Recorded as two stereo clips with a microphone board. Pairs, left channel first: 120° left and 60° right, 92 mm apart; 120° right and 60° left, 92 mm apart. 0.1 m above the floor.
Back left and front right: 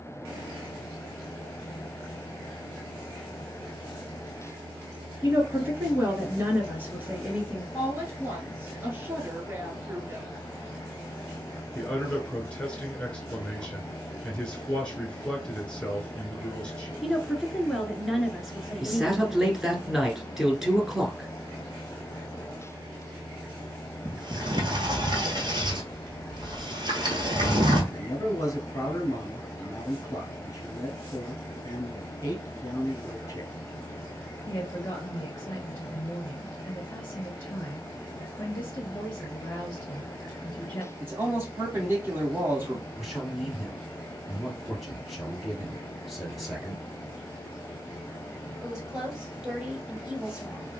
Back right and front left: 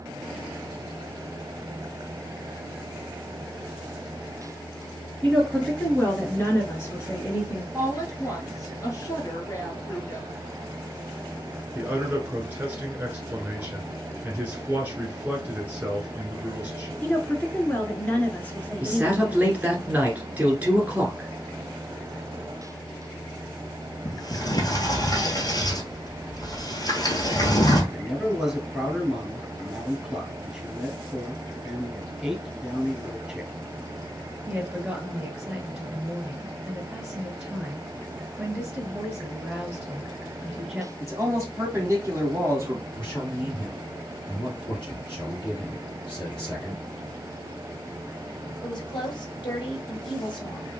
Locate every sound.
5.2 s a woman speaking: 55° right, 1.8 m; by 7.6 s 125° right, 1.9 m
7.7 s a woman speaking: 105° right, 1.6 m
11.8 s a man speaking: 65° left, 1.1 m
17.0 s a woman speaking: 145° right, 1.2 m
18.8 s a man speaking: 20° left, 1.3 m
24.1 s a sliding door: 85° right, 1.1 m
27.9 s a man speaking: 140° left, 1.3 m
34.5 s a woman speaking: 135° left, 1.1 m
41.0 s a man speaking: 5° left, 2.5 m
43.0 s a man speaking: 150° right, 3 m
48.6 s a woman speaking: 140° right, 3 m